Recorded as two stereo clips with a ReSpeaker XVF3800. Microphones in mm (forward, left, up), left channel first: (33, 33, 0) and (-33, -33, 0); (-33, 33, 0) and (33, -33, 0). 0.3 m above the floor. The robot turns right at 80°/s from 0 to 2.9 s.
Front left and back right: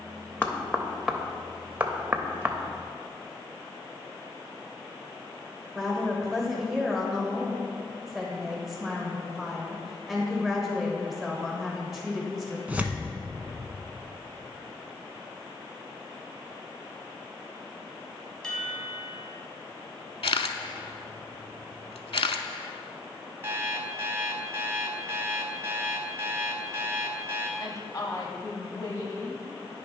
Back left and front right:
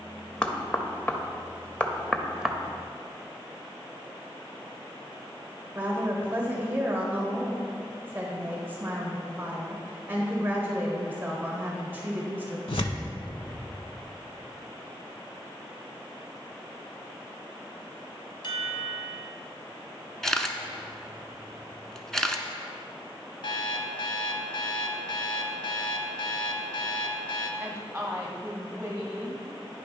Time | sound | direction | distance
0.4 | knocking | 75° left | 0.6 m
5.8 | a woman speaking | 55° right | 1.4 m
12.7 | tearing paper | 150° left | 0.9 m
18.4 | a chime | 125° left | 1.0 m
20.2 | a camera shutter | 50° left | 0.6 m
23.4 | an alarm clock | 165° left | 0.9 m
27.6 | a woman speaking | 25° left | 1.0 m